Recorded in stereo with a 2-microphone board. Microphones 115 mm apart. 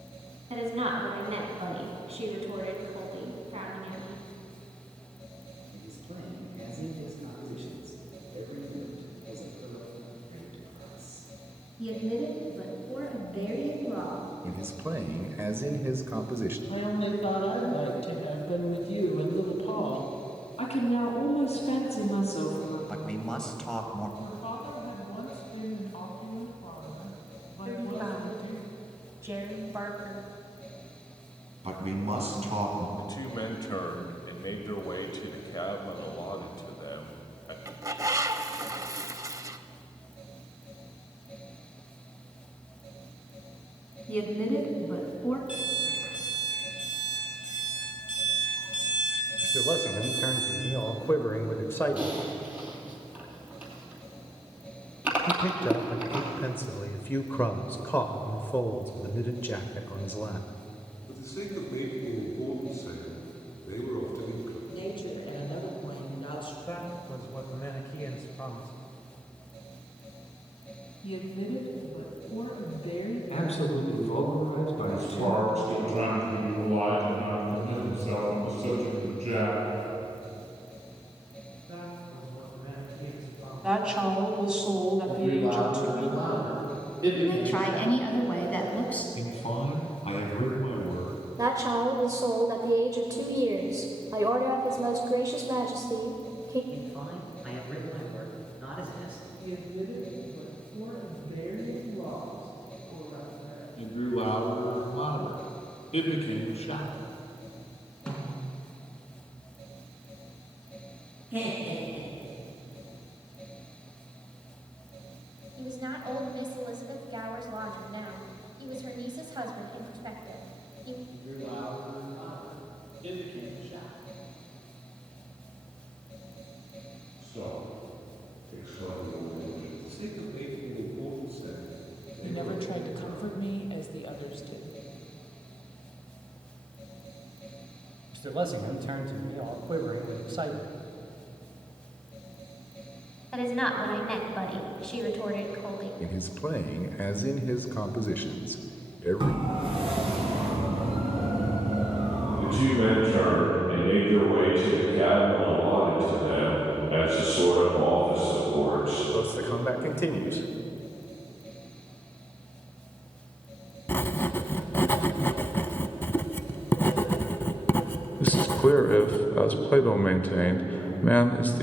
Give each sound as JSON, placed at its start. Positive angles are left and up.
{"t": 0.5, "sound": "a woman speaking", "side_deg": -65, "distance_m": 3.0}
{"t": 5.7, "sound": "a man speaking", "side_deg": -75, "distance_m": 4.5}
{"t": 11.8, "sound": "a woman speaking", "side_deg": -5, "distance_m": 3.5}
{"t": 14.4, "sound": "a man speaking", "side_deg": -20, "distance_m": 1.1}
{"t": 16.7, "sound": "a woman speaking", "side_deg": 65, "distance_m": 2.5}
{"t": 20.6, "sound": "a woman speaking", "side_deg": 70, "distance_m": 3.5}
{"t": 22.9, "sound": "a man speaking", "side_deg": 5, "distance_m": 1.8}
{"t": 24.2, "sound": "a woman speaking", "side_deg": 65, "distance_m": 3.0}
{"t": 27.6, "sound": "a woman speaking", "side_deg": -25, "distance_m": 2.5}
{"t": 31.6, "sound": "a man speaking", "side_deg": -65, "distance_m": 3.0}
{"t": 33.0, "sound": "a man speaking", "side_deg": 35, "distance_m": 1.4}
{"t": 37.6, "sound": "a bird", "side_deg": -30, "distance_m": 0.6}
{"t": 44.1, "sound": "a woman speaking", "side_deg": 15, "distance_m": 3.0}
{"t": 45.5, "sound": "an alarm clock", "side_deg": -10, "distance_m": 5.5}
{"t": 49.4, "sound": "a man speaking", "side_deg": 20, "distance_m": 1.1}
{"t": 52.0, "sound": "typing on a keyboard", "side_deg": -15, "distance_m": 2.5}
{"t": 55.3, "sound": "a man speaking", "side_deg": 20, "distance_m": 0.9}
{"t": 61.1, "sound": "a man speaking", "side_deg": 25, "distance_m": 3.5}
{"t": 64.7, "sound": "a woman speaking", "side_deg": 45, "distance_m": 3.5}
{"t": 66.7, "sound": "a man speaking", "side_deg": 20, "distance_m": 1.2}
{"t": 71.0, "sound": "a woman speaking", "side_deg": 55, "distance_m": 2.0}
{"t": 73.3, "sound": "a man speaking", "side_deg": 70, "distance_m": 3.5}
{"t": 74.8, "sound": "a man speaking", "side_deg": -80, "distance_m": 5.5}
{"t": 81.7, "sound": "a man speaking", "side_deg": -40, "distance_m": 6.0}
{"t": 83.6, "sound": "a woman speaking", "side_deg": -10, "distance_m": 3.0}
{"t": 85.1, "sound": "a man speaking", "side_deg": -30, "distance_m": 6.0}
{"t": 87.1, "sound": "a woman speaking", "side_deg": 15, "distance_m": 2.5}
{"t": 89.2, "sound": "a man speaking", "side_deg": 65, "distance_m": 3.5}
{"t": 91.4, "sound": "a woman speaking", "side_deg": -30, "distance_m": 1.0}
{"t": 96.7, "sound": "a man speaking", "side_deg": -10, "distance_m": 5.0}
{"t": 99.4, "sound": "a woman speaking", "side_deg": -50, "distance_m": 6.0}
{"t": 103.8, "sound": "a man speaking", "side_deg": 70, "distance_m": 3.0}
{"t": 108.1, "sound": "a snare drum", "side_deg": 5, "distance_m": 4.0}
{"t": 111.3, "sound": "laughter", "side_deg": -15, "distance_m": 4.5}
{"t": 115.6, "sound": "a woman speaking", "side_deg": -40, "distance_m": 2.0}
{"t": 121.1, "sound": "a man speaking", "side_deg": -65, "distance_m": 6.5}
{"t": 127.2, "sound": "a man speaking", "side_deg": -30, "distance_m": 5.5}
{"t": 129.7, "sound": "a man speaking", "side_deg": -60, "distance_m": 4.5}
{"t": 132.2, "sound": "a woman speaking", "side_deg": 50, "distance_m": 1.3}
{"t": 138.1, "sound": "a man speaking", "side_deg": -45, "distance_m": 1.5}
{"t": 143.3, "sound": "a woman speaking", "side_deg": 5, "distance_m": 2.5}
{"t": 146.0, "sound": "a man speaking", "side_deg": 15, "distance_m": 0.9}
{"t": 149.2, "sound": "a siren", "side_deg": -45, "distance_m": 3.5}
{"t": 152.4, "sound": "a man speaking", "side_deg": -55, "distance_m": 5.5}
{"t": 159.1, "sound": "a man speaking", "side_deg": 20, "distance_m": 1.1}
{"t": 163.9, "sound": "writing", "side_deg": 20, "distance_m": 0.5}
{"t": 168.2, "sound": "a man speaking", "side_deg": 15, "distance_m": 0.9}